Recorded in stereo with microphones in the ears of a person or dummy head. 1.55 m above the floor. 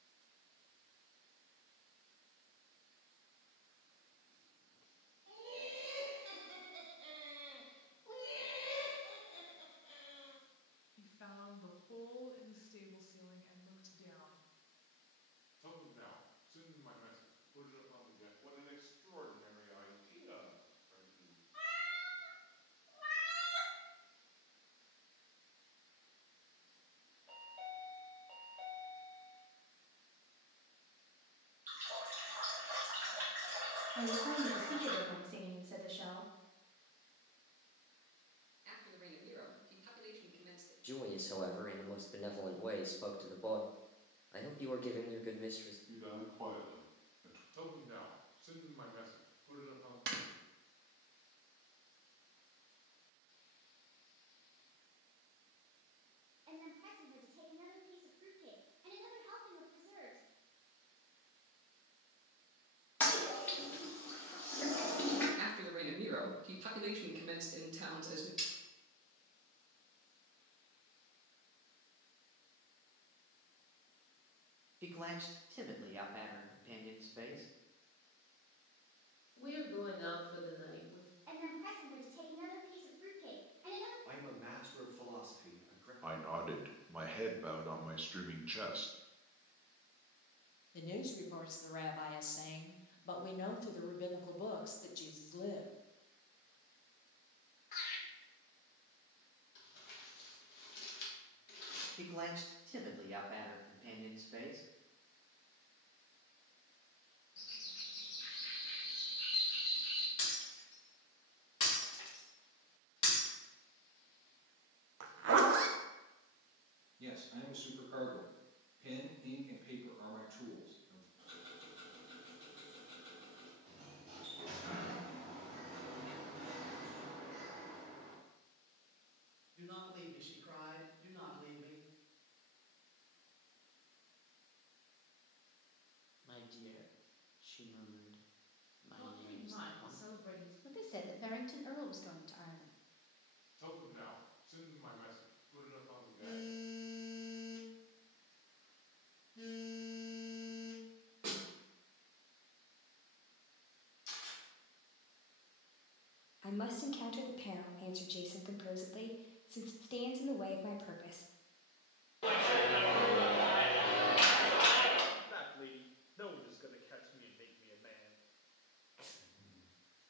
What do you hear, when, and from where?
5.3 s laughter: 80° right, 1.1 m; by 10.4 s 45° left (ahead or behind), 1.8 m
11.0 s a woman speaking: 70° left (ahead or behind), 1.0 m
15.6 s a man speaking: 55° left (ahead or behind), 1.7 m
18.4 s a man speaking: 15° right (ahead or behind), 2.5 m
21.5 s a cat meowing: centre (ahead or behind), 1.7 m
27.3 s a chime: 5° left (ahead or behind), 1.2 m
31.7 s a running tap: 10° right (ahead or behind), 1.8 m
34.0 s a woman speaking: 30° right (ahead or behind), 2.5 m
38.6 s a man speaking: 50° right (ahead or behind), 1.1 m
40.8 s a man speaking: 10° left (ahead or behind), 0.6 m
45.9 s a man speaking: 20° right (ahead or behind), 1.5 m
47.5 s a man speaking: 75° right (ahead or behind), 1.4 m
50.1 s snoring: 60° right (ahead or behind), 0.8 m
56.5 s a woman speaking: 25° right (ahead or behind), 0.7 m
63.0 s a toilet flushing: 10° left (ahead or behind), 0.9 m
65.4 s a man speaking: 40° right (ahead or behind), 0.7 m
68.4 s a snare drum: centre (ahead or behind), 2 m
74.8 s a man speaking: 10° right (ahead or behind), 0.9 m
79.4 s a woman speaking: 75° left (ahead or behind), 1.4 m
81.3 s a woman speaking: 15° right (ahead or behind), 1.2 m
84.0 s a man speaking: 5° right (ahead or behind), 1.4 m
86.0 s a man speaking: 5° right (ahead or behind), 0.6 m
90.7 s a woman speaking: 55° left (ahead or behind), 0.8 m
97.7 s laughter: 50° left (ahead or behind), 0.9 m
99.5 s crumpling: 65° left (ahead or behind), 1.3 m
102.0 s a man speaking: 15° right (ahead or behind), 1.8 m
107.4 s a bird: 65° left (ahead or behind), 0.9 m
110.2 s breaking glass: 35° left (ahead or behind), 1.6 m
115.0 s a zipper: 80° right, 0.6 m
117.0 s a man speaking: 75° right (ahead or behind), 1.8 m
121.2 s ticking: 15° right (ahead or behind), 2 m
123.6 s a sliding door: 35° right (ahead or behind), 1.7 m
129.6 s a man speaking: 40° right (ahead or behind), 2.0 m
136.2 s a woman speaking: 30° left (ahead or behind), 0.7 m
139.0 s a woman speaking: 70° left (ahead or behind), 1.0 m
140.6 s a woman speaking: 25° left (ahead or behind), 0.6 m
143.6 s a man speaking: 65° left (ahead or behind), 1.5 m
146.2 s a phone buzzing: 25° left (ahead or behind), 1.0 m
151.2 s a snare drum: 75° right (ahead or behind), 1.5 m
154.1 s a camera shutter: 60° left (ahead or behind), 1.7 m
156.4 s a woman speaking: 35° left (ahead or behind), 0.7 m
162.2 s a clap: 35° left (ahead or behind), 1.5 m
165.1 s a man speaking: 15° left (ahead or behind), 0.7 m
169.0 s breathing: 5° left (ahead or behind), 0.6 m